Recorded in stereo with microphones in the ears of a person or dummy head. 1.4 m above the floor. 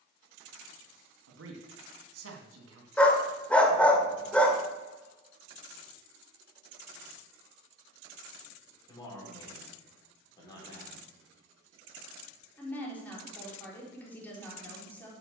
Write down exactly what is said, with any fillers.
A brief sounds encounter. Tomorrow, but not now. A man is not cold-hearted because he does not know himself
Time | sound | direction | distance
1.3 | a man speaking | 85° right | 2 m
3.0 | a dog barking | 5° left (ahead or behind) | 1.8 m
8.9 | a man speaking | 20° left (ahead or behind) | 5 m
12.6 | a woman speaking | 10° left (ahead or behind) | 4 m